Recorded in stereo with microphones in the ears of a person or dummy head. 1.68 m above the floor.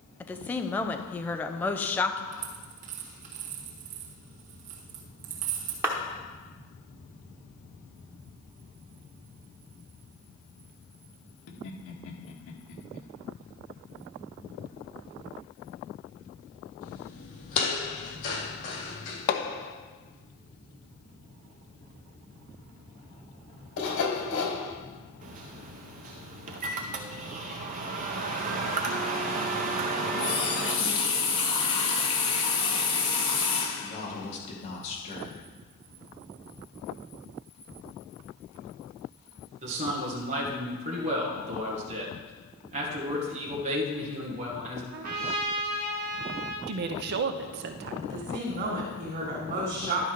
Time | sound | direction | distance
0.2 | a woman speaking | 5° left (ahead or behind) | 0.8 m
2.3 | a dropped coin | 50° right (ahead or behind) | 1.4 m
5.8 | a clap | 5° right (ahead or behind) | 0.9 m
11.5 | laughter | 75° left (ahead or behind) | 1.8 m
16.8 | footsteps | 45° left (ahead or behind) | 3 m
19.3 | hammering | 55° left (ahead or behind) | 1.1 m
23.8 | sawing | 70° left (ahead or behind) | 3.5 m
25.2 | a microwave | 40° right (ahead or behind) | 0.6 m
30.0 | a running tap | 25° left (ahead or behind) | 1.8 m
33.8 | a man speaking | 35° left (ahead or behind) | 3 m
39.6 | a man speaking | 45° right (ahead or behind) | 1.8 m
44.9 | a trumpet | 50° right (ahead or behind) | 1.2 m
46.7 | a woman speaking | 50° right (ahead or behind) | 0.5 m
48.0 | a woman speaking | 40° right (ahead or behind) | 1.8 m